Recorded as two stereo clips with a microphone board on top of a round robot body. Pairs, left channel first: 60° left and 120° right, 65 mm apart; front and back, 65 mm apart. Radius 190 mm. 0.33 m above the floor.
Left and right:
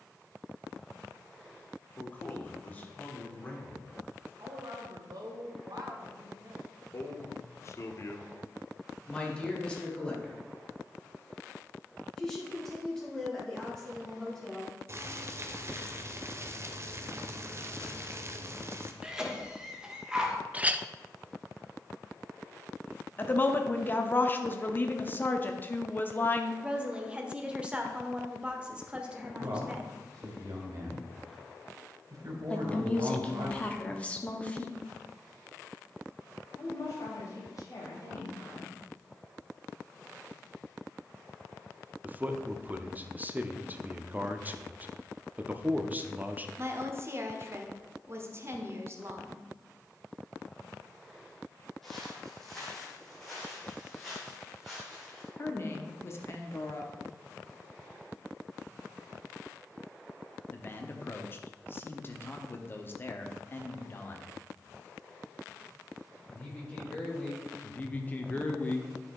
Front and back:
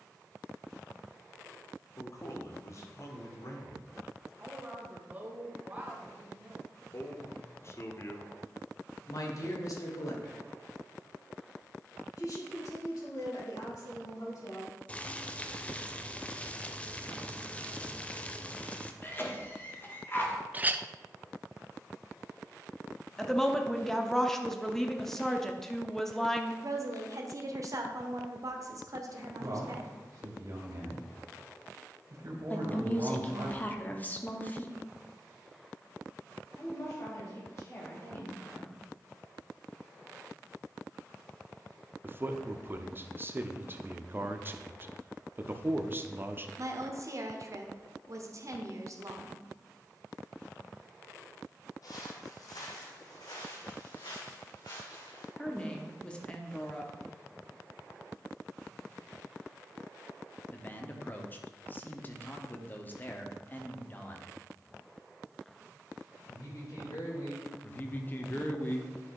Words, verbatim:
For coal, it was hung in rain. All around the globe, wow. Oh, Sylvia. My dear Mister Collector. You should continue to live at the Oxley Hotel. At the moment when Gavroche was relieving a sergeant who was lying... Rosalie had seated herself on one of the boxes close to her mother's well, bed. Said the young man. If you're born like the music in the patter of small feet. I would much rather take a chair at any time. The foot were put into the city to be a guard to it, but the horse lodged... My own Sierra trip was ten years long. Her name was Pandora. The band approached, seemed to talk with those there, and moved on. He became very weak. He became very weak.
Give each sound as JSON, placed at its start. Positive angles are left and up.
{"t": 2.0, "sound": "a man speaking", "azimuth_deg": 0, "distance_m": 1.7}
{"t": 4.4, "sound": "a woman speaking", "azimuth_deg": -115, "distance_m": 2.5}
{"t": 6.9, "sound": "a man speaking", "azimuth_deg": 35, "distance_m": 1.2}
{"t": 9.1, "sound": "a man speaking", "azimuth_deg": -10, "distance_m": 2.0}
{"t": 12.2, "sound": "a woman speaking", "azimuth_deg": -20, "distance_m": 4.0}
{"t": 14.9, "sound": "boiling", "azimuth_deg": -70, "distance_m": 0.6}
{"t": 19.0, "sound": "a cough", "azimuth_deg": -45, "distance_m": 2.0}
{"t": 20.5, "sound": "a clink", "azimuth_deg": -160, "distance_m": 0.7}
{"t": 23.2, "sound": "a woman speaking", "azimuth_deg": 80, "distance_m": 1.1}
{"t": 26.6, "sound": "a woman speaking", "azimuth_deg": 170, "distance_m": 1.3}
{"t": 29.4, "sound": "a man speaking", "azimuth_deg": -150, "distance_m": 2.5}
{"t": 32.5, "sound": "a woman speaking", "azimuth_deg": 15, "distance_m": 1.3}
{"t": 36.6, "sound": "a woman speaking", "azimuth_deg": 40, "distance_m": 3.5}
{"t": 42.0, "sound": "a man speaking", "azimuth_deg": -160, "distance_m": 0.9}
{"t": 46.6, "sound": "a woman speaking", "azimuth_deg": -160, "distance_m": 1.4}
{"t": 51.8, "sound": "footsteps", "azimuth_deg": -25, "distance_m": 0.9}
{"t": 55.4, "sound": "a woman speaking", "azimuth_deg": 65, "distance_m": 1.6}
{"t": 60.5, "sound": "a man speaking", "azimuth_deg": 35, "distance_m": 1.3}
{"t": 66.3, "sound": "a man speaking", "azimuth_deg": -10, "distance_m": 3.5}
{"t": 67.6, "sound": "a man speaking", "azimuth_deg": 20, "distance_m": 1.3}